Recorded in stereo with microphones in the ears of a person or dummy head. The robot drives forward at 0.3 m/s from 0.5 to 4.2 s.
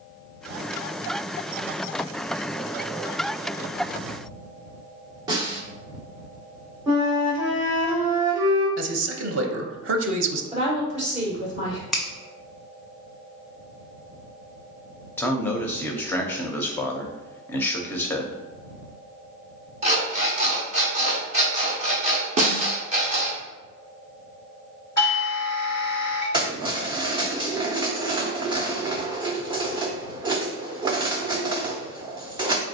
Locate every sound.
5.3 s a snare drum: 25° right (ahead or behind), 1.4 m
6.9 s a flute: 20° right (ahead or behind), 1.9 m
8.8 s a man speaking: 60° right (ahead or behind), 0.7 m
10.5 s a woman speaking: 30° right (ahead or behind), 1.6 m
11.9 s a finger snap: centre (ahead or behind), 0.6 m
15.2 s a man speaking: 10° left (ahead or behind), 0.6 m
19.8 s an alarm clock: 40° right (ahead or behind), 1.4 m
22.4 s a snare drum: 40° right (ahead or behind), 0.6 m
25.0 s a doorbell: 20° left (ahead or behind), 1.3 m
26.3 s keys jangling: 25° right (ahead or behind), 0.5 m